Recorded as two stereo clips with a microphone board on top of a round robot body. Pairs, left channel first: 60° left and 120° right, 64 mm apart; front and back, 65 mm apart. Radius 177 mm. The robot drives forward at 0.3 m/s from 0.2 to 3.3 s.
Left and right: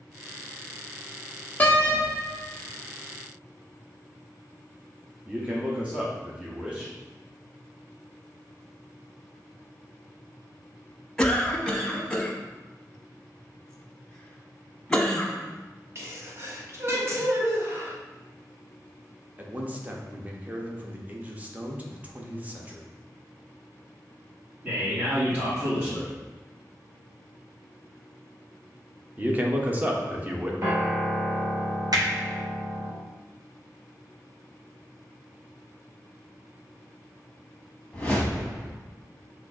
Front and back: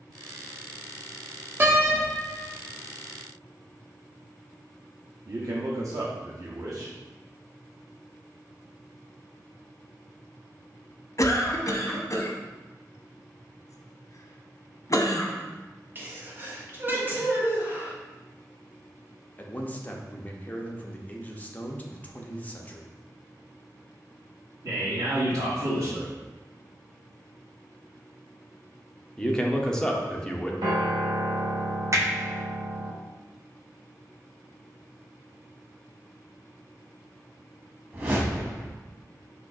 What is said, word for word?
You can look us up if you wish. At one step, we may carry them from the Age of Stone to the twentieth century. Nay, now you talk foolishly. You can look us up if you would.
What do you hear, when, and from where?
1.6 s a door slam: 125° left, 1.1 m; by 2.0 s 130° left, 1.2 m
5.3 s a man speaking: 170° left, 0.9 m
11.2 s a cough: 20° right, 1.2 m
15.9 s a sneeze: 140° right, 1.6 m
19.4 s a man speaking: 60° right, 1.0 m
24.6 s a man speaking: straight behind, 2 m
29.2 s a man speaking: 75° right, 1.0 m
30.6 s a piano: 165° right, 0.6 m
31.9 s hammering: 135° right, 1.5 m
37.9 s a whoosh: 130° left, 1.9 m